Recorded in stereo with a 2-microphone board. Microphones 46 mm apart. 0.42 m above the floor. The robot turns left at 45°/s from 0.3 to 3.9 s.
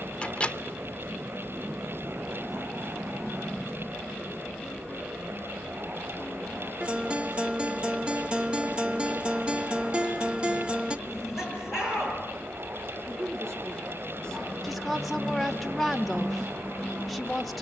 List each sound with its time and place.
0.2 s a microwave: 25° left (ahead or behind), 0.6 m
6.8 s a guitar: 25° right (ahead or behind), 0.6 m
11.1 s laughter: 10° right (ahead or behind), 9.5 m
13.0 s a woman speaking: 75° right (ahead or behind), 6 m
14.6 s a woman speaking: centre (ahead or behind), 1.1 m